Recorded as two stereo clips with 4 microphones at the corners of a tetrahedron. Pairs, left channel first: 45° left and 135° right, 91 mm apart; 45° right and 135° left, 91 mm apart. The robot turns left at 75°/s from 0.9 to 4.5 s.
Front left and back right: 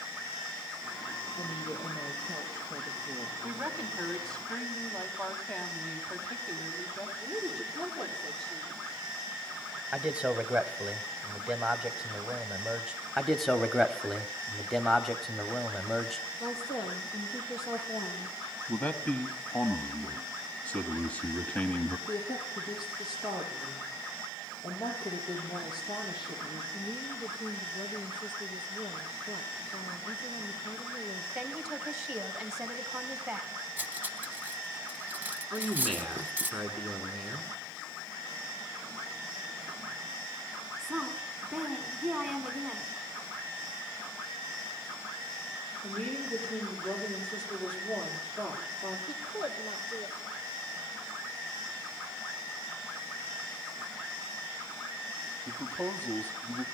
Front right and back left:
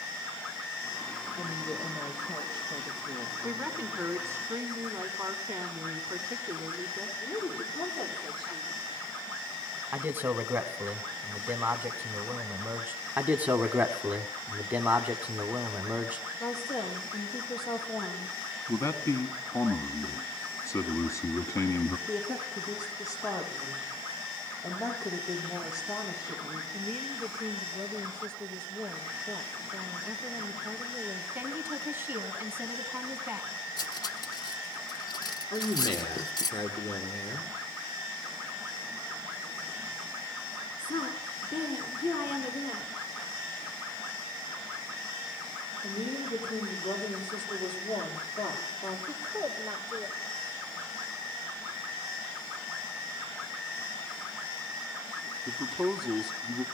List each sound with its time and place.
1.4 s a woman speaking: 95° right, 5 m; by 3.3 s 120° left, 5 m
3.4 s a woman speaking: 175° right, 1.7 m; by 7.1 s 105° left, 1.7 m
7.2 s a woman speaking: 40° right, 7.5 m
9.9 s a man speaking: 165° left, 1.0 m
13.2 s a man speaking: 135° left, 0.9 m
16.4 s a woman speaking: 5° right, 6.5 m
18.7 s a man speaking: 20° right, 1.2 m
22.1 s a woman speaking: 5° left, 10 m
26.7 s a woman speaking: 35° left, 3.5 m
31.4 s a woman speaking: 160° left, 1.4 m
33.8 s cutlery clinking: 70° right, 1.0 m
35.5 s a man speaking: 45° right, 3 m
40.8 s a woman speaking: 50° right, 2.5 m
45.8 s a woman speaking: 35° right, 6.5 m
49.1 s a woman speaking: 20° left, 6 m
55.5 s a man speaking: 55° left, 1.2 m